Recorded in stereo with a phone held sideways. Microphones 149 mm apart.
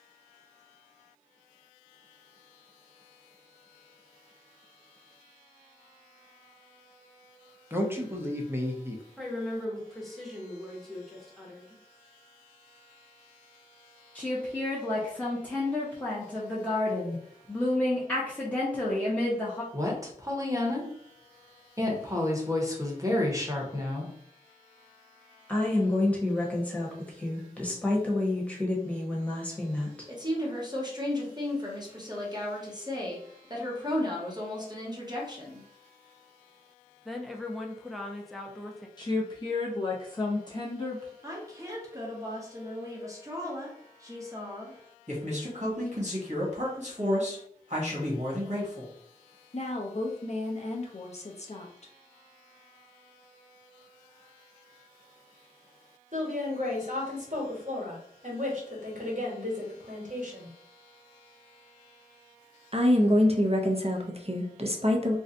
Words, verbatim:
Don't you believe me? He... Pray remember with precision the words you have just uttered. She appeared like some tender plant of the garden, blooming accidentally amid the hot... What, Pollyanna? Aunt Polly's voice was very sharp now. I am going to be reconciled with you, despite the way you treated me when last we met. It seemed to her so strange a thing for Miss Priscilla Gower to say, that her pronoun was almost an interjection. Then everyone put on its outdoor thing. She appeared like some tender... I can't go to Boston and leave Estralla, she sobbed. If Mister Copley can secure apartments for us, I shall be more than grateful. Now both man and horse had stopped. Sylvia and Grace often spoke of Flora and wished that they could again visit the plantation. I am going to be reconciled with you, despite the...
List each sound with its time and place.
7.7 s a man speaking: 15° right (ahead or behind), 0.6 m
9.2 s a woman speaking: centre (ahead or behind), 1.0 m
14.2 s a woman speaking: 10° left (ahead or behind), 0.7 m
19.7 s a woman speaking: 20° right (ahead or behind), 0.8 m
25.5 s a woman speaking: 10° left (ahead or behind), 1.0 m
30.1 s a woman speaking: 30° right (ahead or behind), 1.0 m
37.0 s a woman speaking: centre (ahead or behind), 0.5 m
39.0 s a woman speaking: 30° left (ahead or behind), 0.7 m
41.2 s a woman speaking: 20° right (ahead or behind), 1.0 m
45.1 s a man speaking: 50° right (ahead or behind), 1.5 m
49.5 s a woman speaking: 45° left (ahead or behind), 0.6 m
56.1 s a woman speaking: 55° right (ahead or behind), 1.2 m
62.7 s a woman speaking: 45° right (ahead or behind), 0.5 m